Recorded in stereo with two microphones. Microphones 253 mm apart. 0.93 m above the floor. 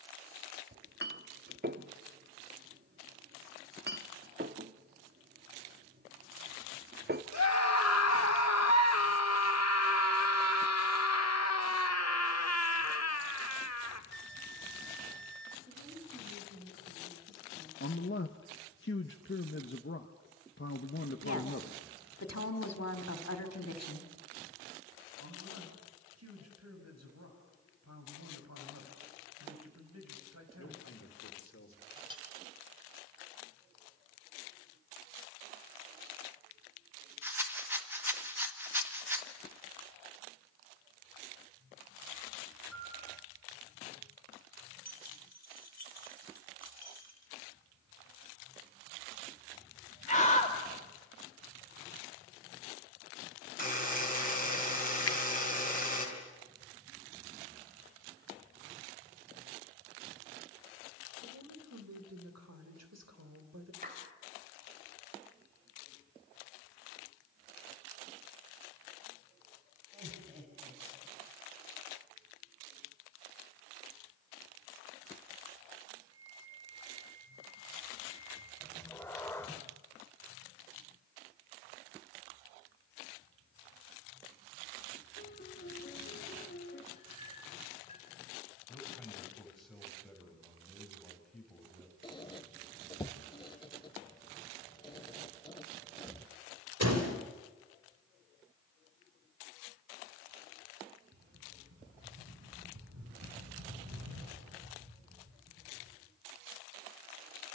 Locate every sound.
0.7 s a clink: 40° right (ahead or behind), 0.8 m
7.3 s a scream: 80° left, 2 m
14.1 s a flute: 55° left (ahead or behind), 1.0 m
15.7 s a woman speaking: 45° right (ahead or behind), 10 m
17.8 s a man speaking: 50° left (ahead or behind), 1.2 m
21.2 s a woman speaking: 80° left, 3 m
25.2 s a man speaking: 85° right, 5.5 m
30.6 s a man speaking: 55° left (ahead or behind), 3 m
32.0 s a clink: 20° right (ahead or behind), 2.5 m
37.2 s a rattle: 10° right (ahead or behind), 1.7 m
42.7 s a piano: 80° right, 10 m
44.9 s keys jangling: 85° left, 3 m
50.1 s a scream: 30° left (ahead or behind), 1.8 m
53.6 s a buzzer: 35° left (ahead or behind), 4.5 m
55.1 s a finger snap: 65° left (ahead or behind), 0.6 m
61.2 s a woman speaking: 85° right, 3 m
63.8 s a clap: 35° right (ahead or behind), 4 m
69.9 s laughter: 25° right (ahead or behind), 8 m
76.1 s a flute: 10° right (ahead or behind), 7 m
78.6 s a cat meowing: 10° left (ahead or behind), 1.6 m
85.2 s a piano: 40° left (ahead or behind), 1.9 m
87.0 s a clink: 25° left (ahead or behind), 3.5 m
88.7 s a man speaking: centre (ahead or behind), 7 m
92.0 s a squeak: 20° left (ahead or behind), 0.8 m
96.8 s a door slam: 90° right, 3 m
101.1 s a rattle: 70° right (ahead or behind), 9 m